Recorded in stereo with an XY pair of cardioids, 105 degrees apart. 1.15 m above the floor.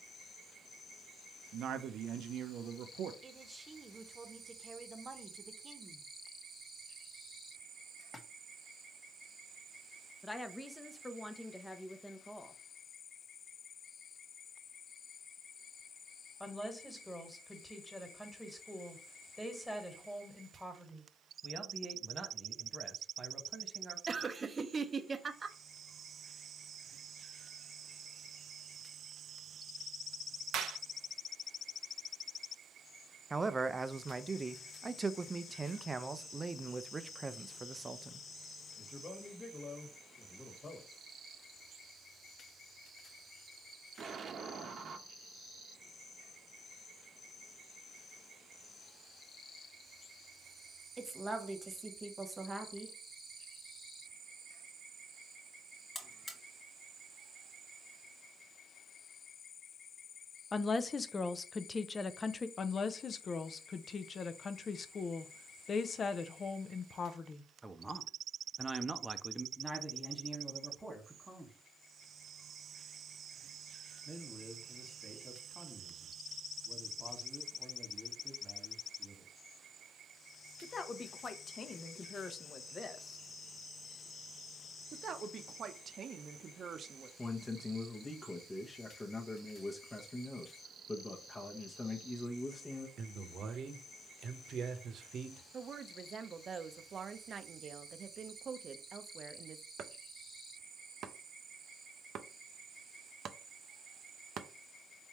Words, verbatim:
Neither the engineer nor the reporter. It is she who told me to carry the money to the king. But I have reasons for wanting to have you within call. Unless his girls could teach at a country school, they sat at home in poverty. We obviate monotony in dress by replenishing our... yeah. However, as was my duty, I took with me ten camels laden with rich presents for the Sultan. Mister Bunny Bigelow is a little poet. It's lovely to see people so happy. Unless his girls could teach at a country unless his girls could teach at a country school, they sat at home in poverty. I will not, and I am not likely to. Neither the engineer nor the reporter could call me. Men live in a state of communism, whether positive or negative, it matters little. But that would be quite tame in comparison with this. But that would be quite tame in comparison with... One tempting little decoy fish after another may whisk past her nose, but both palate and stomach easily withstand it. And the wadi, empty at his feet. Her words resemble those of Florence Nightingale that have been quoted elsewhere in this...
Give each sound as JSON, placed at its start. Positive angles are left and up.
{"t": 1.5, "sound": "a man speaking", "azimuth_deg": -70, "distance_m": 0.7}
{"t": 3.2, "sound": "a man speaking", "azimuth_deg": -20, "distance_m": 1.0}
{"t": 8.0, "sound": "a splash", "azimuth_deg": 35, "distance_m": 1.1}
{"t": 10.2, "sound": "a woman speaking", "azimuth_deg": 15, "distance_m": 0.7}
{"t": 16.4, "sound": "a woman speaking", "azimuth_deg": 10, "distance_m": 1.6}
{"t": 21.4, "sound": "a man speaking", "azimuth_deg": -30, "distance_m": 1.2}
{"t": 24.1, "sound": "laughter", "azimuth_deg": -25, "distance_m": 0.7}
{"t": 30.5, "sound": "a clap", "azimuth_deg": -70, "distance_m": 0.6}
{"t": 33.3, "sound": "a man speaking", "azimuth_deg": -20, "distance_m": 0.5}
{"t": 38.8, "sound": "a man speaking", "azimuth_deg": 35, "distance_m": 1.4}
{"t": 44.0, "sound": "an explosion", "azimuth_deg": -45, "distance_m": 0.9}
{"t": 51.0, "sound": "a woman speaking", "azimuth_deg": -15, "distance_m": 1.2}
{"t": 56.0, "sound": "a buzzer", "azimuth_deg": 30, "distance_m": 1.4}
{"t": 60.5, "sound": "a woman speaking", "azimuth_deg": 30, "distance_m": 0.5}
{"t": 62.6, "sound": "a woman speaking", "azimuth_deg": 45, "distance_m": 0.5}
{"t": 67.6, "sound": "a man speaking", "azimuth_deg": -10, "distance_m": 0.7}
{"t": 69.6, "sound": "a man speaking", "azimuth_deg": 0, "distance_m": 1.6}
{"t": 74.0, "sound": "a man speaking", "azimuth_deg": 0, "distance_m": 1.5}
{"t": 80.6, "sound": "a woman speaking", "azimuth_deg": 40, "distance_m": 0.8}
{"t": 84.9, "sound": "a woman speaking", "azimuth_deg": -45, "distance_m": 0.7}
{"t": 87.2, "sound": "a man speaking", "azimuth_deg": 30, "distance_m": 0.8}
{"t": 93.0, "sound": "a man speaking", "azimuth_deg": -55, "distance_m": 1.0}
{"t": 95.5, "sound": "a woman speaking", "azimuth_deg": -40, "distance_m": 0.6}
{"t": 99.8, "sound": "chopping", "azimuth_deg": -65, "distance_m": 0.5}